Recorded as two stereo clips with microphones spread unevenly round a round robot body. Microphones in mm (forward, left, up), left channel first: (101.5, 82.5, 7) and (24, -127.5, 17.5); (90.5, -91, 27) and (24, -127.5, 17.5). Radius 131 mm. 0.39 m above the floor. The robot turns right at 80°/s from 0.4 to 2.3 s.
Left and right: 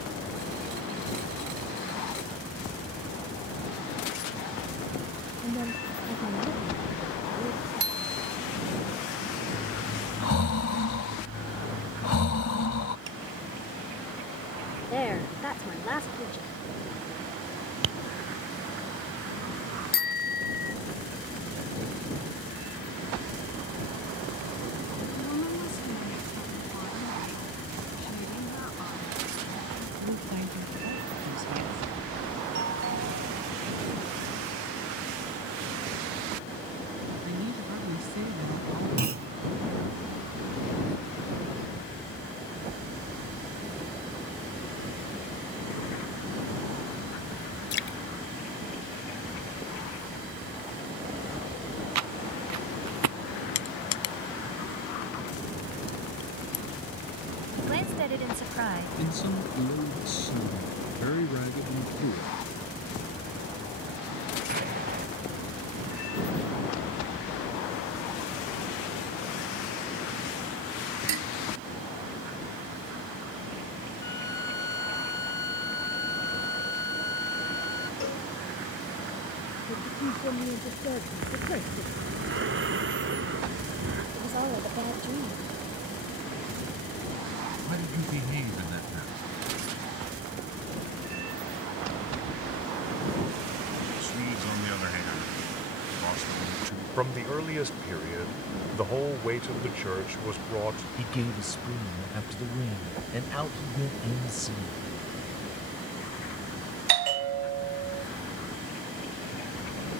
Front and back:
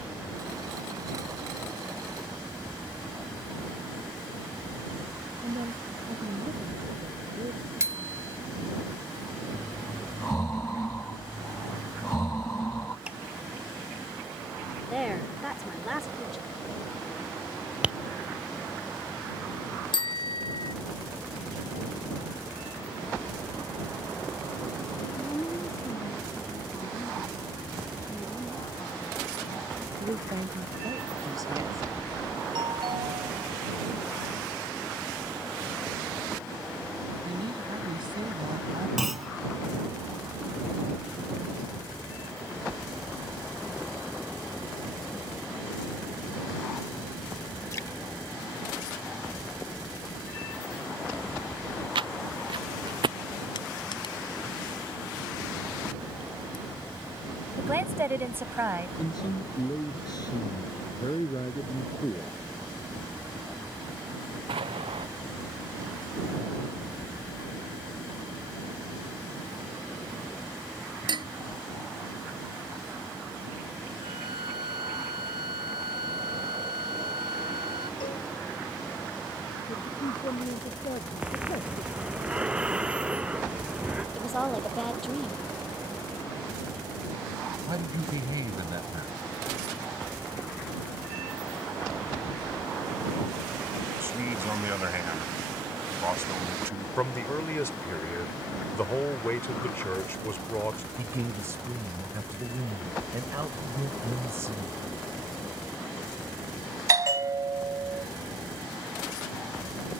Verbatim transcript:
There, that's my last picture. Glanced at it in surprise. Vincent loathed snow, very ragged and cool. It was all like a bad dream. Why did you behave in that manner? Swedes, on the other hand, lost them. From the earliest period, the whole weight of the church was brought. He gave a spring after the wind, and out he went unseen.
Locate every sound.
5.4 s a woman speaking: 170° left
7.8 s a bicycle bell: 95° right
9.5 s breathing: 105° left
13.1 s tapping: 75° right
14.9 s a woman speaking: 140° left
17.8 s tapping: 75° right
19.9 s a bicycle bell: 20° left
25.1 s a woman speaking: 100° left
30.0 s a woman speaking: 110° right
32.5 s a doorbell: 160° right
37.2 s a woman speaking: 150° right
39.0 s a clunk: 65° right
47.7 s dripping: 85° left
52.0 s footsteps: 145° right; by 53.2 s 135° right
53.5 s crushing: 70° left
57.6 s a woman speaking: 95° right
59.0 s a man speaking: 100° left
64.5 s an explosion: 170° right
71.1 s dishes clattering: 135° right
74.0 s a violin: 150° left
78.0 s a cowbell: 40° left
79.7 s a woman speaking: 20° left
81.2 s breathing: 75° right
84.2 s a woman speaking: 60° right
87.7 s a man speaking: 130° right
94.0 s a man speaking: 95° right
97.0 s a man speaking: 25° right
101.0 s a man speaking: 160° left
106.9 s a bell: 100° right